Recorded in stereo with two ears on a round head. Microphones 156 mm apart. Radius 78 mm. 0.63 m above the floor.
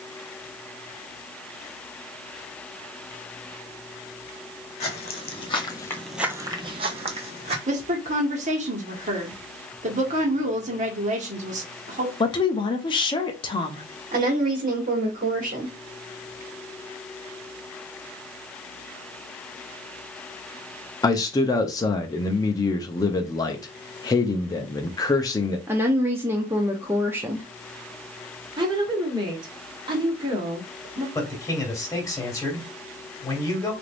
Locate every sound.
4.8 s footsteps: 35° left (ahead or behind), 1.5 m; by 7.6 s 35° right (ahead or behind), 1.6 m
7.7 s a woman speaking: 40° right (ahead or behind), 1.2 m
12.2 s a woman speaking: 25° left (ahead or behind), 0.6 m
14.1 s a woman speaking: 45° right (ahead or behind), 1.4 m
21.0 s a man speaking: 20° left (ahead or behind), 0.5 m
25.7 s a woman speaking: 10° right (ahead or behind), 0.5 m
28.6 s a woman speaking: 25° right (ahead or behind), 1.6 m
31.1 s a man speaking: 20° left (ahead or behind), 1.6 m